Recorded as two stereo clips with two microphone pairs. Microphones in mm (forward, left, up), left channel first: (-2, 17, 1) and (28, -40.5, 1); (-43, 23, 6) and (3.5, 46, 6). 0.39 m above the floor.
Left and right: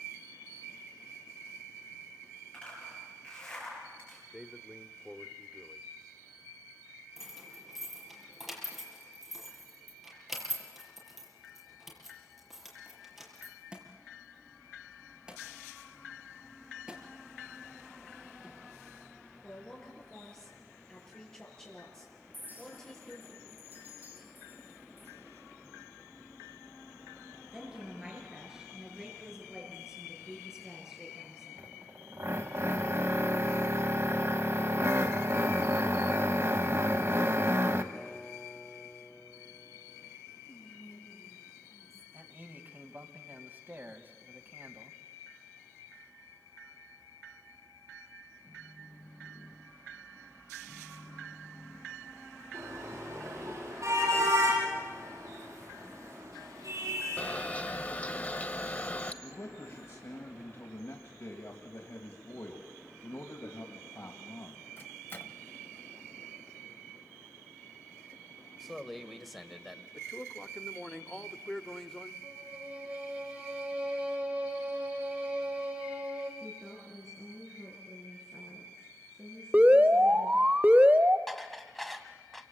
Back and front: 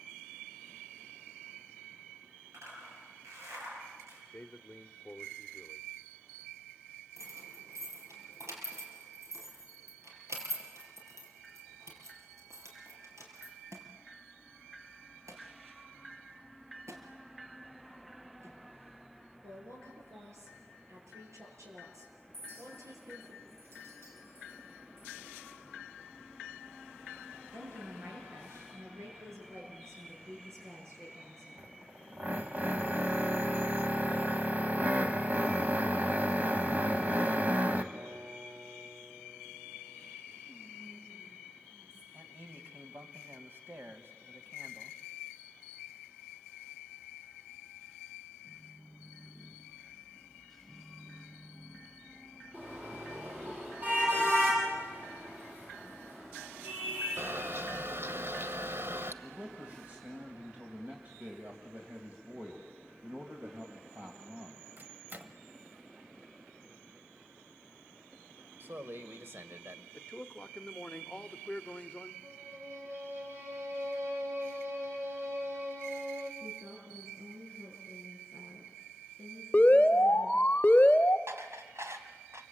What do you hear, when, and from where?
2.5 s a zipper: 45° left, 9.5 m
4.3 s a man speaking: 135° right, 0.9 m
7.2 s keys jangling: 25° left, 6 m
13.7 s a thud: 10° left, 4 m
19.4 s a woman speaking: 40° left, 8 m
22.3 s a clink: 5° right, 5 m
27.5 s a woman speaking: 15° left, 7 m
31.6 s a drill: 25° right, 1.3 m
37.9 s a guitar: 30° left, 1.0 m
40.5 s whispering: 100° left, 5.5 m
42.1 s a man speaking: 10° right, 2.0 m
48.4 s a phone buzzing: 70° left, 5 m
52.5 s a car horn: 30° right, 8.5 m
57.2 s a camera shutter: 55° left, 0.9 m
59.2 s a man speaking: 85° left, 2.5 m
64.8 s a microwave: 70° left, 1.3 m
68.6 s a man speaking: 25° left, 1.7 m
69.9 s a man speaking: 170° right, 0.9 m
72.2 s a violin: 5° left, 5.5 m
76.4 s a woman speaking: 20° left, 5.5 m
79.5 s an alarm: 115° right, 0.7 m
81.3 s dishes clattering: 30° left, 2.0 m